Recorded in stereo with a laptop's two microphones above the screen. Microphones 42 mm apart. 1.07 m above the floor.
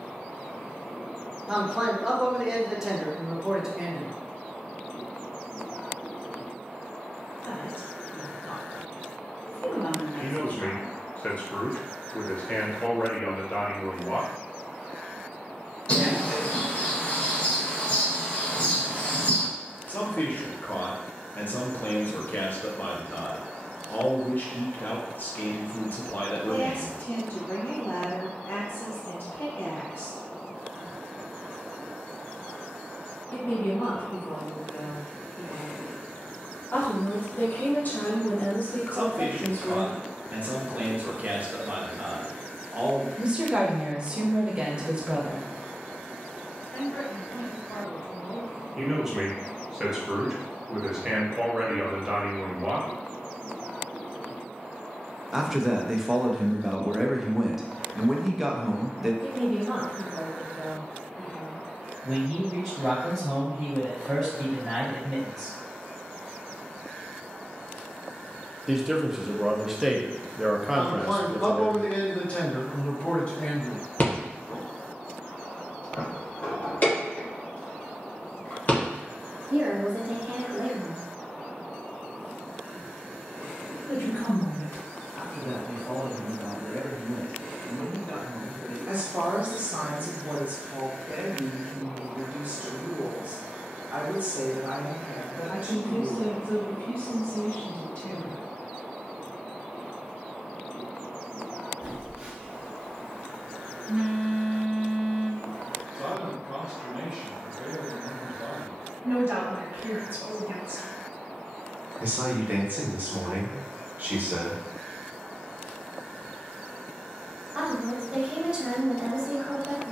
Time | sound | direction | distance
1.5 | a man speaking | 15° right (ahead or behind) | 0.6 m
7.5 | a woman speaking | 55° left (ahead or behind) | 0.8 m
10.2 | a man speaking | 30° left (ahead or behind) | 0.6 m
15.9 | a bird | 30° left (ahead or behind) | 1.4 m
19.9 | a man speaking | 45° left (ahead or behind) | 0.5 m
26.5 | a woman speaking | 50° left (ahead or behind) | 0.7 m
33.3 | a woman speaking | 65° left (ahead or behind) | 1.4 m
36.7 | a woman speaking | 45° left (ahead or behind) | 0.6 m
38.9 | a man speaking | 40° right (ahead or behind) | 0.8 m
43.2 | a woman speaking | 25° right (ahead or behind) | 0.6 m
46.7 | a man speaking | 65° left (ahead or behind) | 0.8 m
48.8 | a man speaking | 10° right (ahead or behind) | 0.6 m
55.3 | a man speaking | 5° right (ahead or behind) | 0.6 m
59.2 | a woman speaking | centre (ahead or behind) | 0.6 m
62.0 | a man speaking | 15° left (ahead or behind) | 1.1 m
68.7 | a man speaking | 5° right (ahead or behind) | 0.5 m
70.7 | a man speaking | 30° left (ahead or behind) | 1.0 m
74.0 | a rattle | 40° left (ahead or behind) | 0.6 m
79.5 | a woman speaking | 40° right (ahead or behind) | 1.2 m
83.8 | a woman speaking | 70° left (ahead or behind) | 1.2 m
85.1 | a man speaking | 40° left (ahead or behind) | 1.2 m
88.9 | a woman speaking | 35° right (ahead or behind) | 1.1 m
95.5 | a woman speaking | 35° left (ahead or behind) | 1.5 m
101.8 | a phone buzzing | 25° right (ahead or behind) | 0.5 m
105.9 | a man speaking | 25° right (ahead or behind) | 0.6 m
109.0 | a woman speaking | 55° right (ahead or behind) | 1.0 m
112.0 | a man speaking | 45° right (ahead or behind) | 0.7 m
117.5 | a woman speaking | 20° right (ahead or behind) | 1.5 m